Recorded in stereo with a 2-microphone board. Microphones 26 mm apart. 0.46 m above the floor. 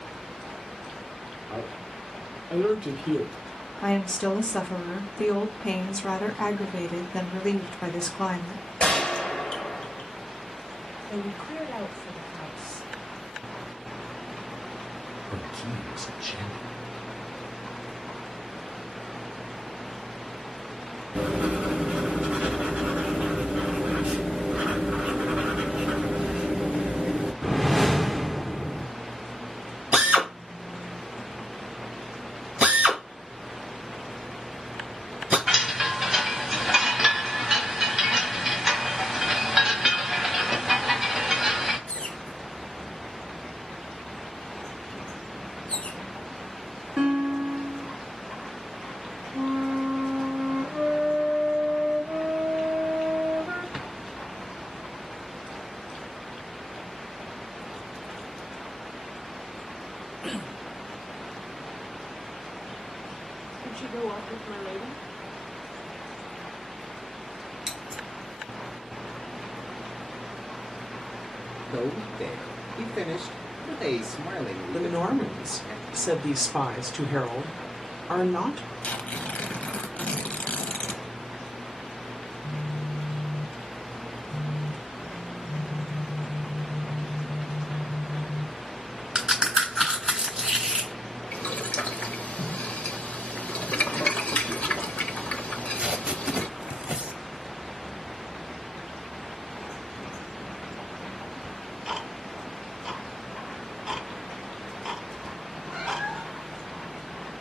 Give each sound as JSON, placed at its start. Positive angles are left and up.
{"t": 1.5, "sound": "a man speaking", "side_deg": -20, "distance_m": 1.1}
{"t": 3.8, "sound": "a woman speaking", "side_deg": 25, "distance_m": 0.8}
{"t": 8.8, "sound": "a gunshot", "side_deg": 45, "distance_m": 1.3}
{"t": 11.1, "sound": "a woman speaking", "side_deg": 15, "distance_m": 1.5}
{"t": 15.3, "sound": "a man speaking", "side_deg": -5, "distance_m": 1.3}
{"t": 21.1, "sound": "writing", "side_deg": -65, "distance_m": 2.5}
{"t": 27.4, "sound": "a whoosh", "side_deg": -10, "distance_m": 0.5}
{"t": 29.9, "sound": "a drill", "side_deg": -70, "distance_m": 1.9}
{"t": 35.5, "sound": "a chime", "side_deg": -20, "distance_m": 1.3}
{"t": 41.9, "sound": "a bird", "side_deg": 55, "distance_m": 0.7}
{"t": 47.0, "sound": "a guitar", "side_deg": -60, "distance_m": 2.5}
{"t": 49.3, "sound": "a flute", "side_deg": -35, "distance_m": 1.9}
{"t": 53.7, "sound": "a drawer", "side_deg": -30, "distance_m": 0.9}
{"t": 60.2, "sound": "throat clearing", "side_deg": 0, "distance_m": 0.5}
{"t": 63.6, "sound": "a woman speaking", "side_deg": 40, "distance_m": 1.1}
{"t": 67.7, "sound": "scissors", "side_deg": -20, "distance_m": 1.1}
{"t": 71.7, "sound": "a man speaking", "side_deg": -15, "distance_m": 0.7}
{"t": 74.7, "sound": "a woman speaking", "side_deg": -10, "distance_m": 0.8}
{"t": 78.8, "sound": "tearing paper", "side_deg": 70, "distance_m": 0.7}
{"t": 82.2, "sound": "a phone buzzing", "side_deg": 30, "distance_m": 1.2}
{"t": 89.2, "sound": "a crack", "side_deg": -35, "distance_m": 3.0}
{"t": 91.3, "sound": "boiling", "side_deg": 80, "distance_m": 0.5}
{"t": 95.5, "sound": "tape being pulled", "side_deg": -55, "distance_m": 0.5}
{"t": 101.4, "sound": "ticking", "side_deg": -25, "distance_m": 0.5}
{"t": 105.7, "sound": "a cat meowing", "side_deg": -50, "distance_m": 2.0}